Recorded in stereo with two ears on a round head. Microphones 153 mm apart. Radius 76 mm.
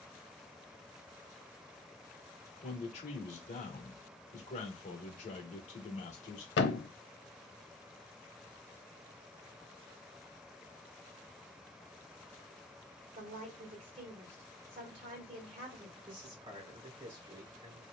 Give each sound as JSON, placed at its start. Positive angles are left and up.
{"t": 2.6, "sound": "a man speaking", "side_deg": 40, "distance_m": 1.2}
{"t": 6.6, "sound": "a thud", "side_deg": 75, "distance_m": 0.7}
{"t": 13.2, "sound": "a woman speaking", "side_deg": -40, "distance_m": 1.7}
{"t": 16.1, "sound": "a man speaking", "side_deg": -30, "distance_m": 1.2}